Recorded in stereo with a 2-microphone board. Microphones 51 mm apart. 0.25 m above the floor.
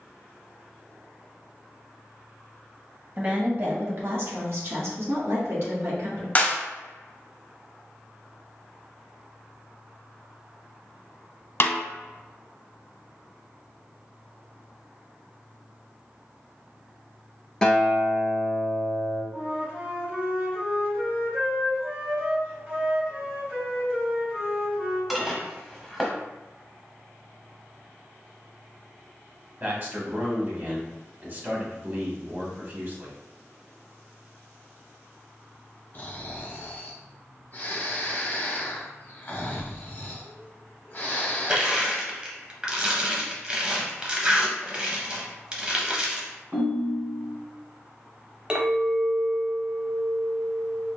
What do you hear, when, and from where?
3.2 s a woman speaking: 30° right (ahead or behind), 1.0 m; by 6.2 s 60° right (ahead or behind), 3 m
6.3 s a clap: 30° left (ahead or behind), 0.8 m
11.6 s a snare drum: 45° left (ahead or behind), 0.5 m
17.6 s a guitar: 15° left (ahead or behind), 1.2 m
19.3 s a flute: 30° right (ahead or behind), 1.5 m
25.1 s dishes clattering: centre (ahead or behind), 1.1 m
29.6 s a man speaking: 40° right (ahead or behind), 1.3 m
35.9 s snoring: 35° left (ahead or behind), 1.0 m
41.5 s crushing: 20° right (ahead or behind), 0.9 m
46.5 s a ringtone: 35° right (ahead or behind), 1.4 m
48.5 s a clink: 20° right (ahead or behind), 0.7 m